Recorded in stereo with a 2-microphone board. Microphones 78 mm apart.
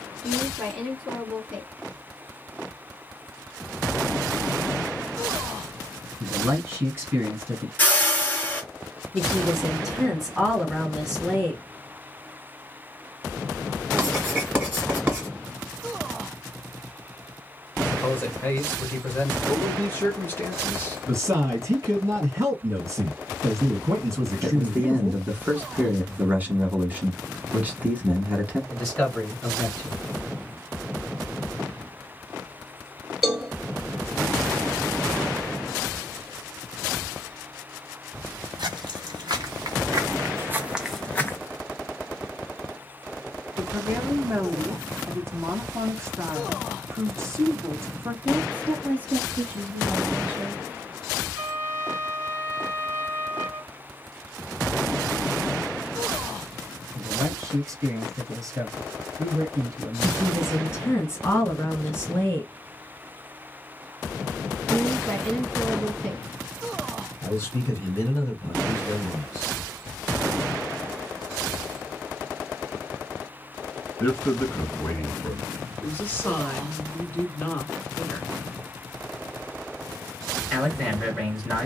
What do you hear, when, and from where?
0.2 s a woman speaking: 5° right (ahead or behind), 1.5 m
6.2 s a man speaking: 30° right (ahead or behind), 1.8 m
7.8 s a whoosh: 20° left (ahead or behind), 1.0 m
9.1 s a woman speaking: centre (ahead or behind), 1.9 m
14.0 s writing: 20° right (ahead or behind), 1.6 m
17.8 s a man speaking: 25° left (ahead or behind), 1.1 m
19.5 s a man speaking: 25° left (ahead or behind), 1.3 m
21.1 s a man speaking: 40° right (ahead or behind), 2 m
24.4 s a man speaking: 20° right (ahead or behind), 1.1 m
28.7 s a man speaking: 10° left (ahead or behind), 1.9 m
33.2 s a cowbell: centre (ahead or behind), 1.2 m
38.6 s footsteps: 70° right (ahead or behind), 1.5 m; by 41.4 s 30° left (ahead or behind), 0.6 m
43.6 s a woman speaking: 35° right (ahead or behind), 1.2 m
48.2 s a woman speaking: 25° right (ahead or behind), 1.2 m
51.4 s a trumpet: 25° right (ahead or behind), 1.6 m
57.0 s a man speaking: 45° right (ahead or behind), 1.5 m
60.0 s a woman speaking: 30° left (ahead or behind), 1.9 m
64.7 s a woman speaking: 10° left (ahead or behind), 1.9 m
67.2 s a man speaking: 30° left (ahead or behind), 1.6 m
74.0 s a man speaking: 20° left (ahead or behind), 1.1 m
75.8 s a woman speaking: 20° left (ahead or behind), 1.1 m
80.5 s a man speaking: centre (ahead or behind), 1.9 m